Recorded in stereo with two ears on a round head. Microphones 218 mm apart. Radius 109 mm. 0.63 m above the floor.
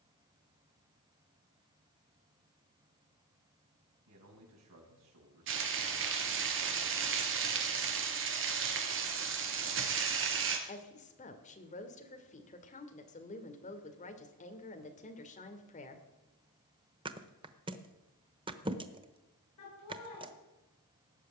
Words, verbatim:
He had only to shrug his shoulders and smile. As he spoke, she rose to her feet, her countenance illumined both with righteous anger and the tender shine of prayer.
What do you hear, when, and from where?
4.1 s a man speaking: 75° right (ahead or behind), 4.5 m
5.5 s frying: 55° right (ahead or behind), 2.5 m
10.7 s a woman speaking: 30° left (ahead or behind), 2 m
17.1 s a thud: 20° right (ahead or behind), 1.0 m
19.6 s laughter: 70° left (ahead or behind), 10 m